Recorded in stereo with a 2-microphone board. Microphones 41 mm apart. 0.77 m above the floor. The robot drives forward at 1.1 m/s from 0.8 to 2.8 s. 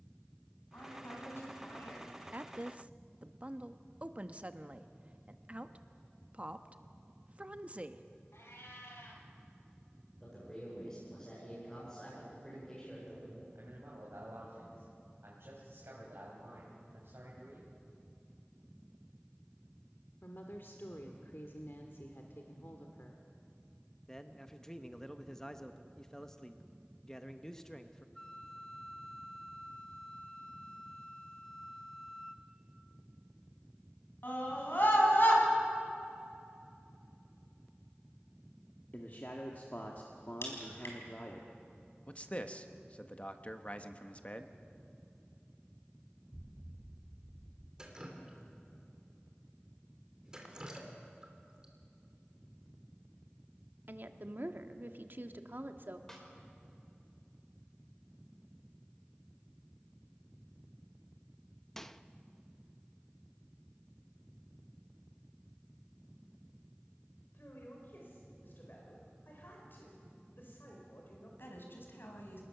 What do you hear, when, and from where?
0.7 s a woman speaking: 65° left (ahead or behind), 7 m; by 2.1 s 75° left (ahead or behind), 6.5 m
2.3 s a woman speaking: 45° right (ahead or behind), 0.7 m; by 8.1 s 35° right (ahead or behind), 0.8 m
8.3 s a cat meowing: 75° left (ahead or behind), 3.5 m
10.2 s a man speaking: 15° left (ahead or behind), 9 m
13.6 s a man speaking: 70° right (ahead or behind), 4 m
20.2 s a woman speaking: 60° left (ahead or behind), 1.8 m
24.1 s a man speaking: 10° left (ahead or behind), 0.9 m
28.1 s a flute: 10° left (ahead or behind), 1.3 m
34.2 s a scream: 50° left (ahead or behind), 6 m
38.9 s a man speaking: 45° left (ahead or behind), 1.7 m
40.4 s a crack: 75° left (ahead or behind), 4.5 m
42.1 s a man speaking: 30° left (ahead or behind), 1.2 m
46.3 s an explosion: 35° right (ahead or behind), 1.0 m
47.8 s dripping: 20° right (ahead or behind), 3 m
53.9 s a woman speaking: 55° right (ahead or behind), 1.3 m
56.1 s a snare drum: 10° left (ahead or behind), 3.5 m
61.8 s a microwave: 5° left (ahead or behind), 0.7 m
67.3 s a man speaking: 55° left (ahead or behind), 4 m
71.4 s a woman speaking: 65° left (ahead or behind), 4.5 m